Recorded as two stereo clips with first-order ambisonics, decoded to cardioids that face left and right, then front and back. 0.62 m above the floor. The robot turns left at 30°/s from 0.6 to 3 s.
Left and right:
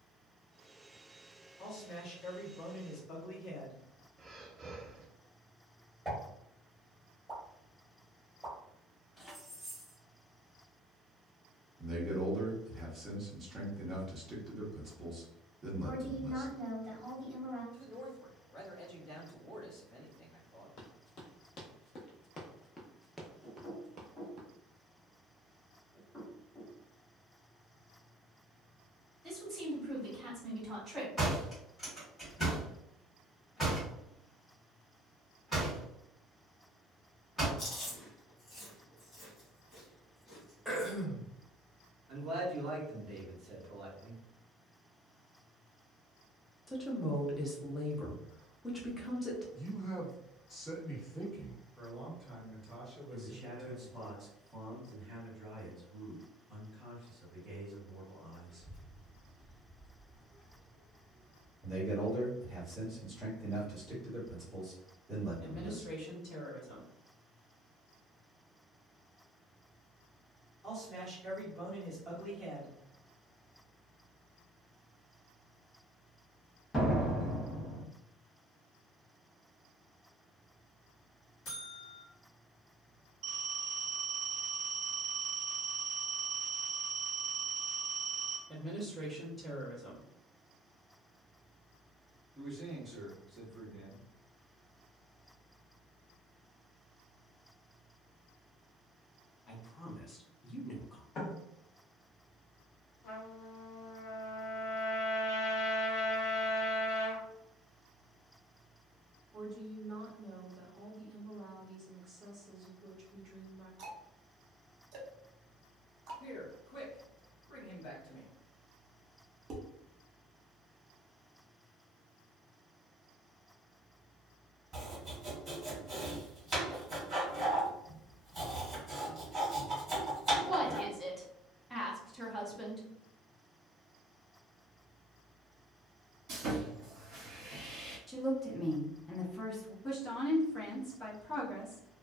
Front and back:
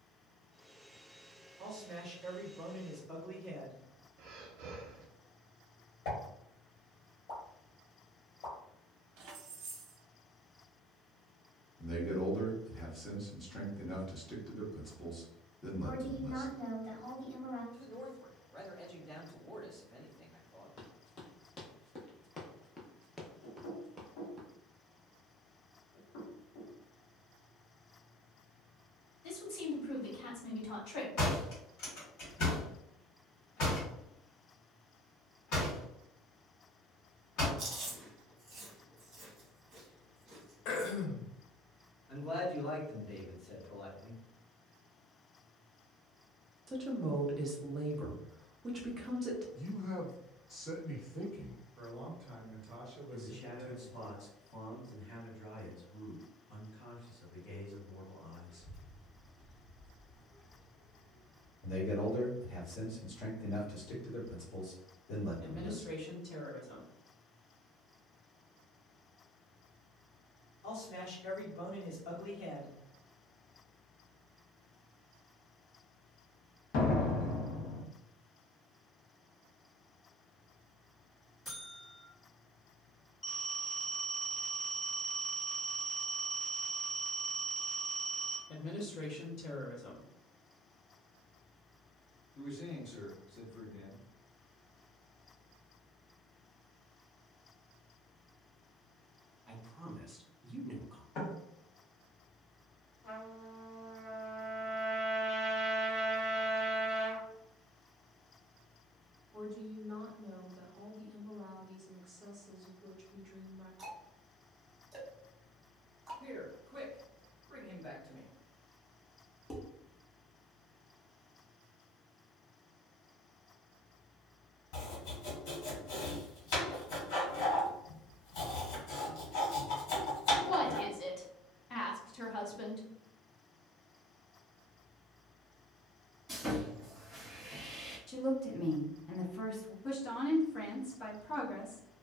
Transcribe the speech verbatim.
I'll smash every bone in his ugly head. When they get older and have sense and strength enough to stick to their principles, then let them listen. Or do you not know that all the immorality northward, rather edging down toward us, if anything, I thought. This would seem to prove that cats may be taught tricks. I'm glad you like them, David said politely. Such a mode is labor, which becomes it. You have set me thinking. For a long time, Natasha was in the shadowed spots, fauns and hamadryads wooed, unconscious of the gaze of mortal eyes. When they get older and have sense and strength enough to stick to their principles, then let them Administration listen. Terrorism. I'll smash every bone in his ugly head. Administration terrorism. You were saying, sir, said Ferdinand. I promised you knew. Or do you not know that all the immoralities and excesses of which we dream back? Here, quick, bring him back to me. Husband. She looked at me, and the first pushed on in France by progress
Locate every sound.
1.6 s a man speaking: 120° left, 0.8 m; by 3.8 s 80° left, 0.8 m
4.2 s breathing: 160° right, 0.5 m
6.0 s a pop: 5° right, 1.3 m
9.2 s keys jangling: 170° left, 0.7 m
11.8 s a man speaking: 55° right, 0.8 m
15.8 s a woman speaking: 5° left, 1.5 m
17.7 s a man speaking: 70° left, 1.3 m
20.8 s running footsteps: 55° left, 1.3 m; by 24.4 s 120° right, 0.8 m
23.4 s knocking: 5° left, 1.0 m
29.2 s a woman speaking: 10° right, 1.5 m
31.2 s a door slam: 10° left, 1.4 m
37.6 s chewing: 145° left, 1.3 m
40.6 s throat clearing: 5° left, 0.6 m
42.1 s a man speaking: 55° right, 1.0 m
46.7 s a woman speaking: 155° left, 0.5 m
49.5 s a man speaking: 20° left, 1.5 m
51.8 s a man speaking: 170° left, 0.8 m
53.1 s a man speaking: 15° right, 1.7 m
58.5 s a child speaking: 110° left, 0.6 m
61.6 s a man speaking: 5° right, 1.4 m
65.4 s a woman speaking: 65° left, 1.7 m
70.6 s a man speaking: straight ahead, 1.2 m
76.7 s a door slam: 15° left, 0.8 m
81.5 s a buzzer: 75° left, 1.6 m
83.2 s a phone ringing: 60° right, 0.9 m
88.5 s a woman speaking: straight ahead, 1.0 m
92.3 s a man speaking: straight ahead, 1.2 m
99.5 s a woman speaking: 115° left, 0.5 m
101.2 s knocking: 40° left, 0.9 m
103.0 s a trumpet: 55° left, 1.2 m
109.3 s a woman speaking: 125° right, 0.8 m
113.8 s ticking: 105° right, 0.9 m
116.2 s a man speaking: 80° left, 1.2 m
119.5 s dishes clattering: 65° right, 0.6 m
124.7 s chopping: 15° right, 1.5 m
130.4 s a woman speaking: 5° left, 0.5 m
136.3 s sawing: 90° right, 1.5 m
138.1 s a woman speaking: 15° left, 0.6 m
139.8 s a woman speaking: 30° left, 1.0 m